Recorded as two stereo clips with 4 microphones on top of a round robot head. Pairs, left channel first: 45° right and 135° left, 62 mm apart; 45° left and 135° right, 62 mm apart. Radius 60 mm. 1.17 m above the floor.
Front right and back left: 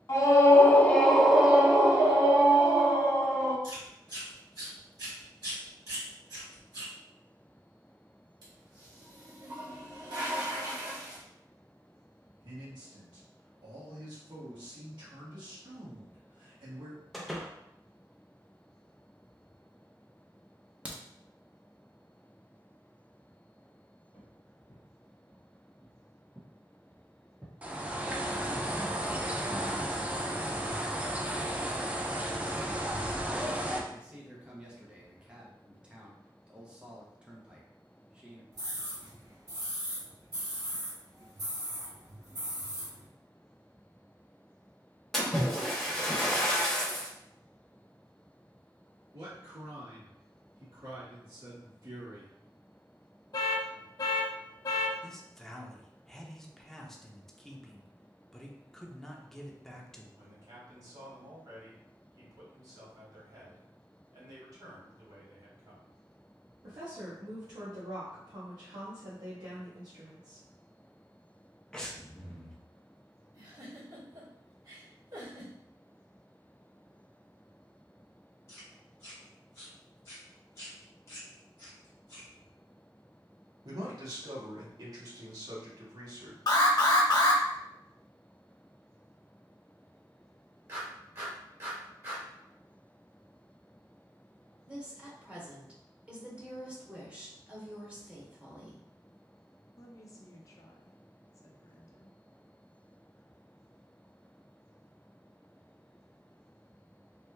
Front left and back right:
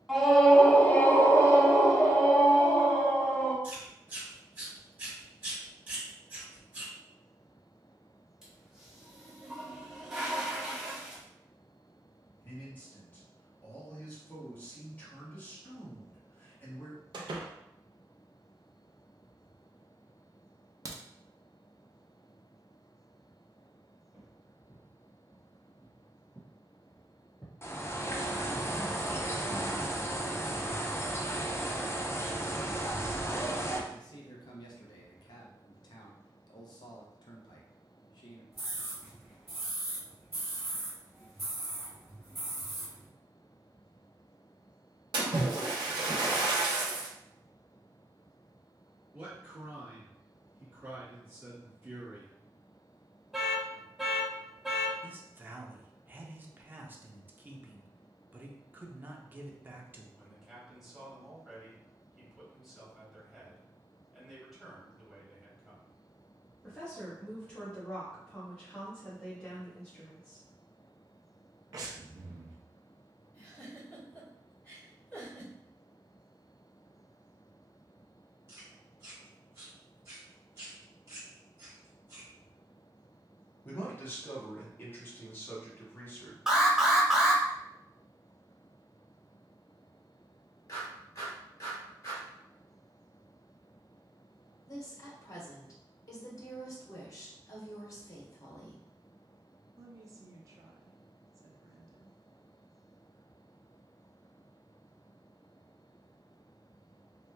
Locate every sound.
0.1 s a scream: 45° right, 0.8 m; by 3.5 s 95° left, 1.7 m
3.6 s chewing: 160° left, 1.8 m
8.4 s a toilet flushing: 145° left, 1.1 m
12.4 s a man speaking: 110° left, 1.4 m
17.1 s a door slam: 135° right, 0.5 m
20.9 s a crack: 155° right, 0.7 m
24.1 s footsteps: 65° right, 1.3 m; by 27.5 s 80° left, 1.6 m
27.6 s a bird: 75° left, 0.5 m
33.9 s a man speaking: 60° left, 0.7 m
38.5 s a scream: 145° left, 1.9 m
45.1 s a splash: 130° right, 0.7 m
49.1 s a man speaking: 165° left, 1.7 m
53.3 s an alarm: 50° right, 0.7 m
55.0 s a man speaking: 125° right, 0.7 m
60.2 s a man speaking: 140° left, 1.9 m
66.6 s a woman speaking: 115° left, 0.9 m
71.7 s breathing: 125° right, 0.6 m
73.3 s a giggle: 115° left, 1.6 m
78.5 s chewing: 85° right, 0.8 m
83.7 s a man speaking: 105° left, 1.1 m
86.5 s an alarm: 55° right, 0.9 m
90.7 s a clap: 85° left, 1.8 m
94.7 s a woman speaking: 65° left, 1.4 m
99.8 s a woman speaking: 90° right, 0.6 m